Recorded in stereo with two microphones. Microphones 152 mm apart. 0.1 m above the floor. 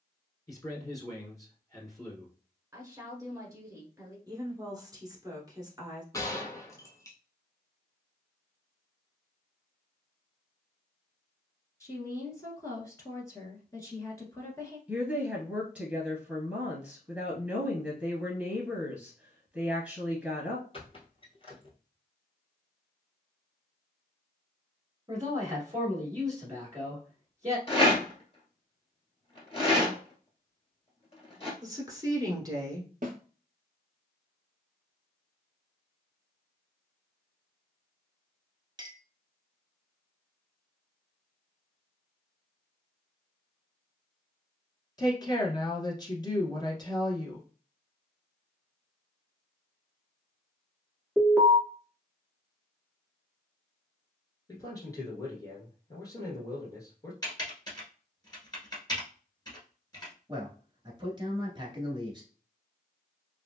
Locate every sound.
0.5 s a man speaking: 20° left (ahead or behind), 1.2 m
2.7 s a woman speaking: 20° right (ahead or behind), 1.3 m
4.3 s a woman speaking: 25° right (ahead or behind), 1.2 m
6.1 s a gunshot: 20° left (ahead or behind), 0.7 m
11.8 s a woman speaking: 20° left (ahead or behind), 1.2 m
14.9 s a woman speaking: 5° right (ahead or behind), 1.2 m
20.7 s a squeak: 35° left (ahead or behind), 1.2 m
25.1 s a man speaking: 20° right (ahead or behind), 1.3 m
27.7 s a rattle: 35° left (ahead or behind), 1.8 m
31.6 s a woman speaking: 25° right (ahead or behind), 1.2 m
33.0 s a snare drum: 60° right (ahead or behind), 0.7 m
38.8 s a clink: 25° right (ahead or behind), 0.7 m
45.0 s a woman speaking: 25° left (ahead or behind), 1.1 m
51.2 s an alarm: 5° left (ahead or behind), 1.7 m
54.5 s a man speaking: 20° left (ahead or behind), 1.6 m
57.2 s typing on a keyboard: 25° left (ahead or behind), 1.4 m
60.3 s a man speaking: 30° right (ahead or behind), 1.4 m